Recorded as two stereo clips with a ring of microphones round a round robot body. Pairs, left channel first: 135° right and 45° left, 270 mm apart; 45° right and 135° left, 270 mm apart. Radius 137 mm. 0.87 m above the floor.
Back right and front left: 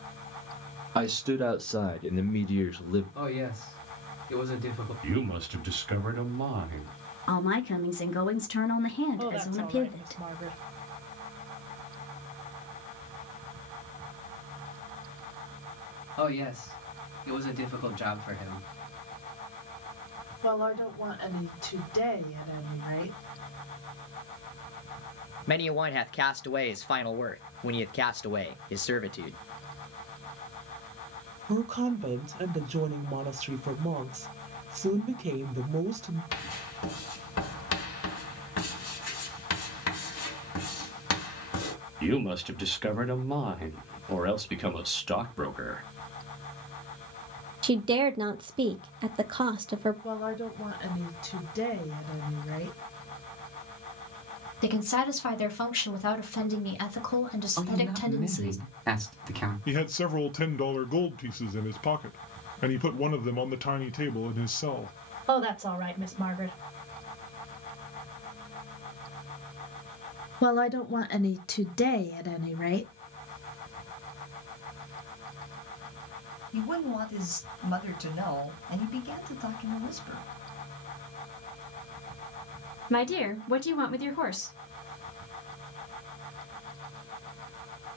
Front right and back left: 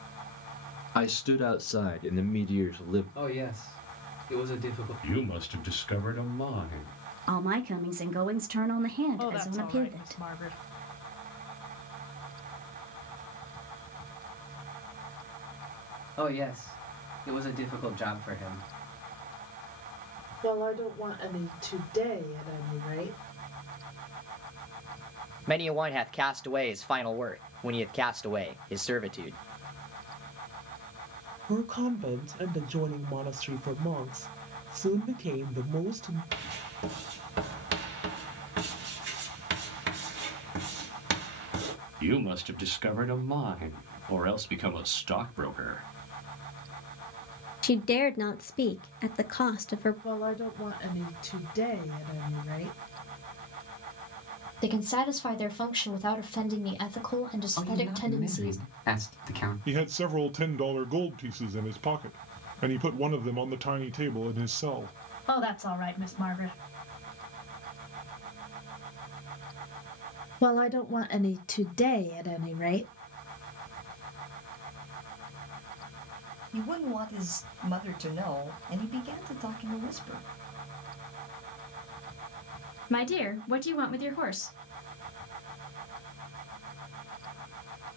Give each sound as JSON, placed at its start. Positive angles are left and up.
{"t": 0.9, "sound": "a man speaking", "azimuth_deg": -25, "distance_m": 1.0}
{"t": 3.1, "sound": "a man speaking", "azimuth_deg": -105, "distance_m": 2.0}
{"t": 5.0, "sound": "a man speaking", "azimuth_deg": 0, "distance_m": 1.7}
{"t": 7.3, "sound": "a woman speaking", "azimuth_deg": -175, "distance_m": 1.0}
{"t": 9.2, "sound": "a woman speaking", "azimuth_deg": -20, "distance_m": 0.7}
{"t": 16.2, "sound": "a man speaking", "azimuth_deg": -130, "distance_m": 2.0}
{"t": 20.4, "sound": "a woman speaking", "azimuth_deg": -120, "distance_m": 2.0}
{"t": 25.5, "sound": "a man speaking", "azimuth_deg": -140, "distance_m": 0.6}
{"t": 31.5, "sound": "a woman speaking", "azimuth_deg": 90, "distance_m": 0.9}
{"t": 36.3, "sound": "writing", "azimuth_deg": -170, "distance_m": 1.3}
{"t": 42.0, "sound": "a man speaking", "azimuth_deg": 135, "distance_m": 1.2}
{"t": 47.6, "sound": "a woman speaking", "azimuth_deg": -15, "distance_m": 0.6}
{"t": 50.0, "sound": "a woman speaking", "azimuth_deg": -90, "distance_m": 1.4}
{"t": 54.6, "sound": "a woman speaking", "azimuth_deg": -115, "distance_m": 1.5}
{"t": 57.6, "sound": "a man speaking", "azimuth_deg": -45, "distance_m": 1.8}
{"t": 59.7, "sound": "a man speaking", "azimuth_deg": -175, "distance_m": 0.5}
{"t": 65.3, "sound": "a woman speaking", "azimuth_deg": -25, "distance_m": 1.6}
{"t": 70.4, "sound": "a woman speaking", "azimuth_deg": -95, "distance_m": 0.7}
{"t": 76.5, "sound": "a woman speaking", "azimuth_deg": -155, "distance_m": 2.0}
{"t": 82.9, "sound": "a woman speaking", "azimuth_deg": -85, "distance_m": 1.5}